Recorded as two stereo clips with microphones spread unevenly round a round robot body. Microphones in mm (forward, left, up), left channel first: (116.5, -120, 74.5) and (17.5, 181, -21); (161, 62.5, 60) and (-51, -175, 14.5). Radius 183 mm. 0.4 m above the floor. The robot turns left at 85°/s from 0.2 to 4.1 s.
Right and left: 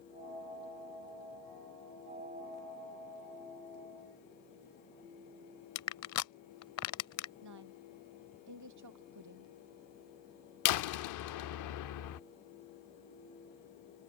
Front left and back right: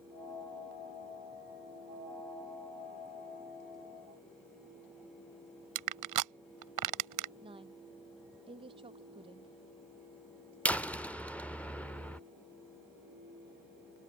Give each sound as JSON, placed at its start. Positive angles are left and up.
{"t": 5.8, "sound": "crushing", "azimuth_deg": -125}
{"t": 7.4, "sound": "a woman speaking", "azimuth_deg": 150}
{"t": 10.7, "sound": "a door slam", "azimuth_deg": -45}